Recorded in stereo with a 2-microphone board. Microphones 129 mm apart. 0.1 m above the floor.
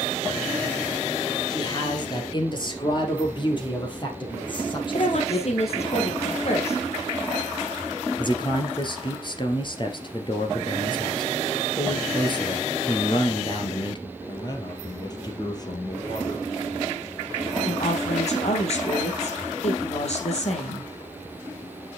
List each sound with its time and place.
1.5 s a man speaking: 30° left (ahead or behind), 1.8 m; by 5.9 s 35° left (ahead or behind), 4.5 m
4.9 s a woman speaking: 50° left (ahead or behind), 2 m
8.2 s a man speaking: 35° left (ahead or behind), 1.7 m
14.3 s a man speaking: 30° left (ahead or behind), 2.5 m
17.6 s a woman speaking: 55° left (ahead or behind), 3.5 m